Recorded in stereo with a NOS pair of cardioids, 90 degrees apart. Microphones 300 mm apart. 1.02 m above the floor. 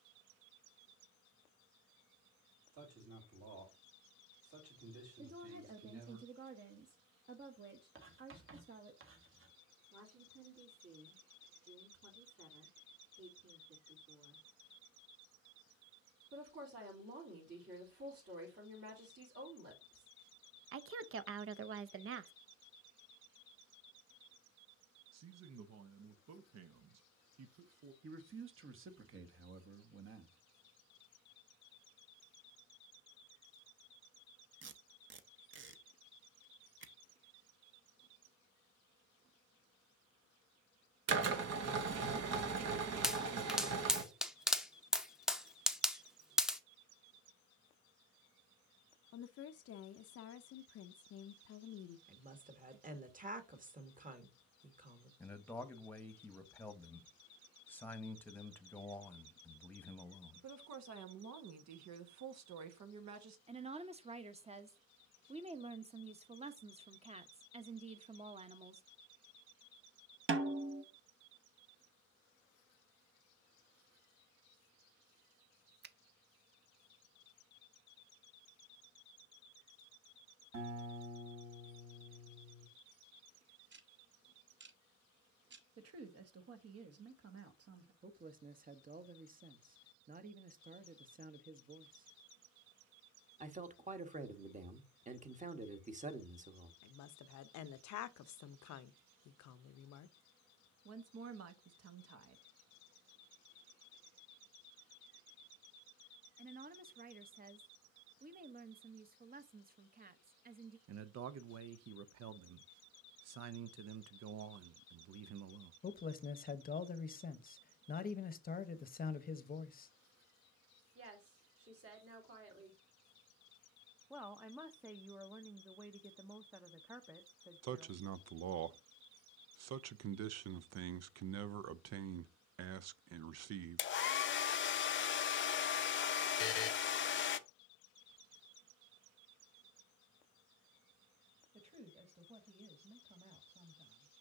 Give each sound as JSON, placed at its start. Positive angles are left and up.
{"t": 2.7, "sound": "a man speaking", "azimuth_deg": -55, "distance_m": 3.0}
{"t": 5.2, "sound": "a woman speaking", "azimuth_deg": -35, "distance_m": 1.2}
{"t": 8.0, "sound": "writing", "azimuth_deg": -45, "distance_m": 1.6}
{"t": 9.9, "sound": "a woman speaking", "azimuth_deg": -60, "distance_m": 3.5}
{"t": 16.3, "sound": "a woman speaking", "azimuth_deg": -55, "distance_m": 3.0}
{"t": 20.7, "sound": "a woman speaking", "azimuth_deg": -45, "distance_m": 0.7}
{"t": 25.1, "sound": "a man speaking", "azimuth_deg": -65, "distance_m": 1.0}
{"t": 28.0, "sound": "a man speaking", "azimuth_deg": -45, "distance_m": 1.4}
{"t": 34.6, "sound": "tape being pulled", "azimuth_deg": -40, "distance_m": 0.9}
{"t": 41.1, "sound": "a drill", "azimuth_deg": -60, "distance_m": 1.3}
{"t": 43.0, "sound": "a pop", "azimuth_deg": 0, "distance_m": 0.8}
{"t": 49.1, "sound": "a woman speaking", "azimuth_deg": 55, "distance_m": 0.6}
{"t": 52.1, "sound": "a woman speaking", "azimuth_deg": -30, "distance_m": 1.7}
{"t": 55.2, "sound": "a man speaking", "azimuth_deg": 5, "distance_m": 1.1}
{"t": 60.4, "sound": "a woman speaking", "azimuth_deg": -65, "distance_m": 1.3}
{"t": 63.5, "sound": "a woman speaking", "azimuth_deg": -20, "distance_m": 1.1}
{"t": 70.3, "sound": "a snare drum", "azimuth_deg": -45, "distance_m": 1.0}
{"t": 75.8, "sound": "a finger snap", "azimuth_deg": -35, "distance_m": 0.5}
{"t": 80.5, "sound": "a guitar", "azimuth_deg": -70, "distance_m": 4.0}
{"t": 83.7, "sound": "ticking", "azimuth_deg": -35, "distance_m": 1.3}
{"t": 85.8, "sound": "a woman speaking", "azimuth_deg": -55, "distance_m": 1.5}
{"t": 88.0, "sound": "a man speaking", "azimuth_deg": -30, "distance_m": 1.0}
{"t": 93.4, "sound": "a man speaking", "azimuth_deg": -25, "distance_m": 1.3}
{"t": 96.8, "sound": "a woman speaking", "azimuth_deg": 70, "distance_m": 0.8}
{"t": 100.8, "sound": "a woman speaking", "azimuth_deg": -55, "distance_m": 1.2}
{"t": 106.4, "sound": "a woman speaking", "azimuth_deg": -30, "distance_m": 0.9}
{"t": 110.9, "sound": "a man speaking", "azimuth_deg": -60, "distance_m": 0.6}
{"t": 115.8, "sound": "a man speaking", "azimuth_deg": 30, "distance_m": 0.9}
{"t": 121.0, "sound": "a woman speaking", "azimuth_deg": -50, "distance_m": 3.0}
{"t": 124.1, "sound": "a woman speaking", "azimuth_deg": -5, "distance_m": 0.7}
{"t": 127.6, "sound": "a man speaking", "azimuth_deg": -65, "distance_m": 0.6}
{"t": 133.8, "sound": "a hair dryer", "azimuth_deg": 40, "distance_m": 0.6}
{"t": 136.4, "sound": "a buzzer", "azimuth_deg": 50, "distance_m": 0.9}
{"t": 141.5, "sound": "a woman speaking", "azimuth_deg": -20, "distance_m": 1.8}